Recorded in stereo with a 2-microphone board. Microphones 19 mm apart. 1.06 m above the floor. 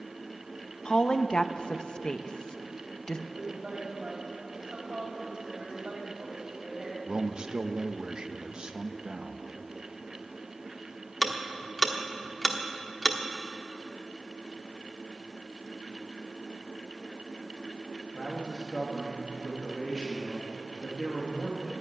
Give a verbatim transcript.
Falling depths of space. Dis- Roma still lay where she had sunk down. I was discovering with the ratio that there were more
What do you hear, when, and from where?
0.8 s a woman speaking: 50° left (ahead or behind), 0.6 m
3.3 s a woman speaking: 55° right (ahead or behind), 5.5 m
7.1 s a man speaking: 45° right (ahead or behind), 0.7 m
11.2 s ticking: centre (ahead or behind), 1.0 m
18.1 s a man speaking: 60° left (ahead or behind), 1.8 m